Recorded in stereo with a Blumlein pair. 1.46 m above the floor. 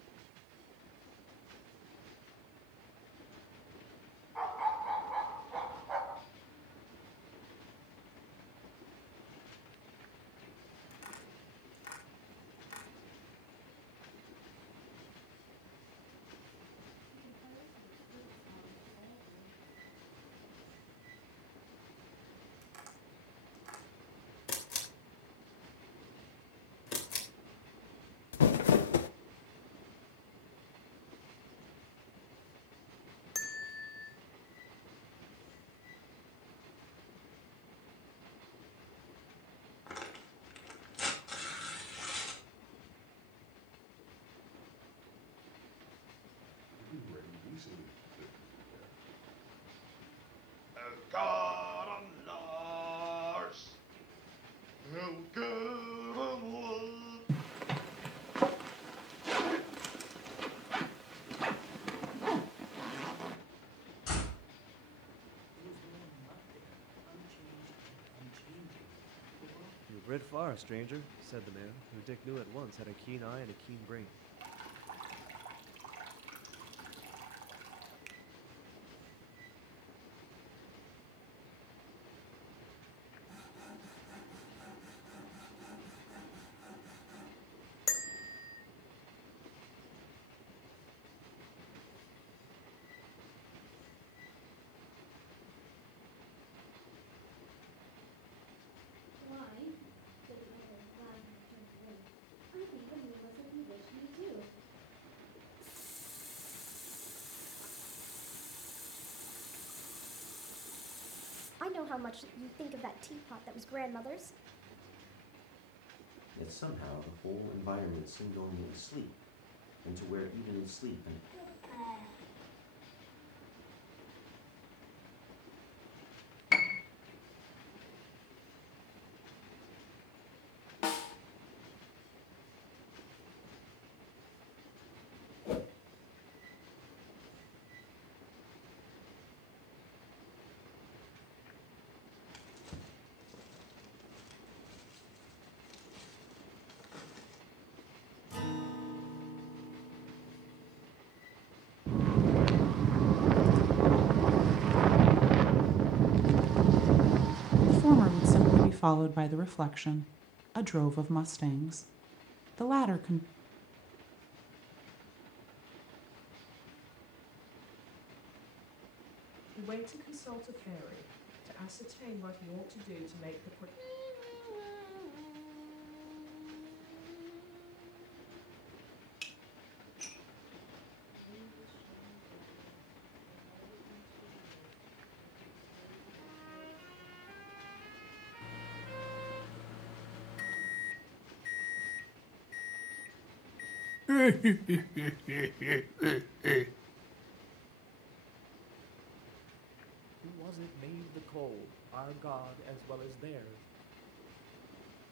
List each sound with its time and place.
4.3 s a dog barking: straight ahead, 5 m; by 6.2 s 30° right, 5 m
10.9 s tapping: 55° left, 3.5 m
17.1 s a woman speaking: 65° right, 9.5 m
22.6 s tapping: 45° right, 3.5 m
24.5 s a camera shutter: 35° left, 3.5 m
28.3 s crumpling: 65° left, 0.6 m
33.4 s a bell: 10° left, 1.5 m
39.9 s tearing paper: 15° left, 3 m
46.8 s a man speaking: 40° right, 4 m
50.8 s singing: 15° right, 2.5 m
57.3 s a zipper: 10° right, 1.7 m
64.1 s a door slam: 35° left, 6 m
65.6 s a man speaking: 30° right, 4.5 m
69.9 s a man speaking: 40° right, 0.6 m
74.4 s dripping: 60° right, 2 m
78.1 s a finger snap: 20° right, 1.0 m
83.3 s sawing: 5° right, 5 m
87.9 s a bell: 15° left, 3 m
99.2 s a woman speaking: 55° right, 3.5 m
105.3 s a running tap: 10° left, 2.5 m
111.6 s a woman speaking: 10° right, 1.6 m
116.3 s a man speaking: 60° left, 1.6 m
121.3 s a child speaking: straight ahead, 6.5 m
126.5 s a piano: 20° left, 0.8 m
130.8 s a snare drum: 45° left, 1.3 m
135.4 s a whoosh: 40° left, 1.3 m
142.3 s a drawer: 20° left, 3 m
148.3 s a guitar: 10° left, 7 m
151.9 s snoring: 30° right, 0.8 m
157.7 s a woman speaking: 5° right, 1.0 m
169.6 s a man speaking: 25° left, 7 m
173.8 s singing: 10° left, 2.5 m
179.2 s dishes clattering: straight ahead, 2.5 m
181.1 s a woman speaking: 60° right, 9.5 m
186.2 s a trumpet: 25° right, 4.5 m
188.4 s a microwave: 35° left, 0.8 m
194.1 s laughter: 5° left, 0.6 m
200.2 s a man speaking: 50° right, 0.9 m